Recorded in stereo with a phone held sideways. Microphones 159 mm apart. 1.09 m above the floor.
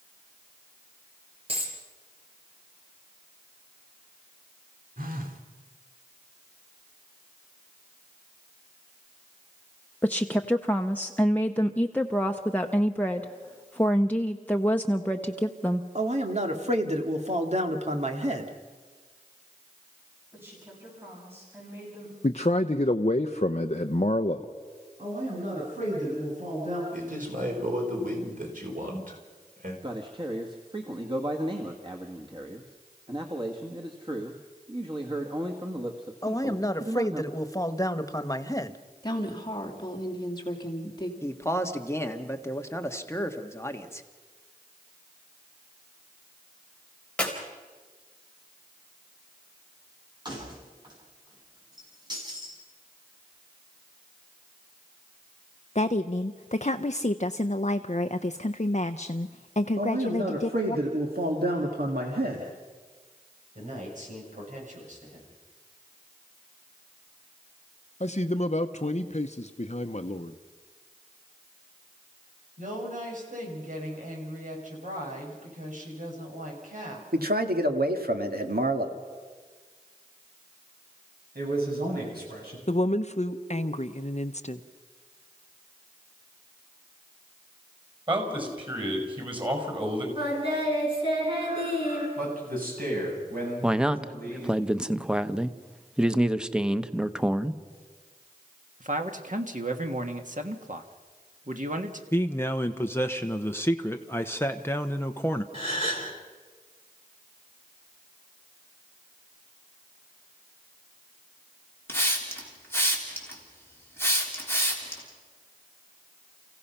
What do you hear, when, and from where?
1.5 s a dropped coin: 40° right (ahead or behind), 3 m
5.0 s a phone buzzing: 65° right (ahead or behind), 1.8 m
10.0 s a woman speaking: 10° left (ahead or behind), 0.6 m
15.9 s a man speaking: 45° right (ahead or behind), 2 m
20.3 s a woman speaking: 15° right (ahead or behind), 7 m
22.2 s a man speaking: 45° left (ahead or behind), 0.6 m
25.0 s a man speaking: 55° right (ahead or behind), 9 m
26.9 s a man speaking: 60° right (ahead or behind), 4.5 m
29.8 s a man speaking: 30° right (ahead or behind), 1.6 m
36.2 s a man speaking: 20° left (ahead or behind), 1.1 m
39.0 s a woman speaking: 30° left (ahead or behind), 2.5 m
41.2 s a man speaking: 15° left (ahead or behind), 1.5 m
47.2 s a clap: 5° left (ahead or behind), 3.5 m
50.2 s keys jangling: 30° right (ahead or behind), 6.5 m
55.8 s a woman speaking: 50° left (ahead or behind), 0.5 m
59.8 s a man speaking: 85° right, 2 m
63.5 s a man speaking: 55° right (ahead or behind), 7.5 m
68.0 s a man speaking: 45° left (ahead or behind), 0.7 m
72.6 s a woman speaking: 60° right (ahead or behind), 6 m
77.1 s a man speaking: 80° right, 1.8 m
81.3 s a man speaking: 85° right, 8 m
82.7 s a woman speaking: 45° left (ahead or behind), 0.9 m
88.1 s a man speaking: 35° right (ahead or behind), 5.5 m
90.2 s singing: 35° right (ahead or behind), 6.5 m
92.2 s a man speaking: 70° right (ahead or behind), 9 m
93.6 s a man speaking: 5° right (ahead or behind), 0.8 m
98.8 s a man speaking: 55° right (ahead or behind), 1.6 m
102.1 s a man speaking: 15° left (ahead or behind), 0.8 m
105.5 s a gasp: 35° left (ahead or behind), 4.5 m
111.9 s a hiss: 15° left (ahead or behind), 3.5 m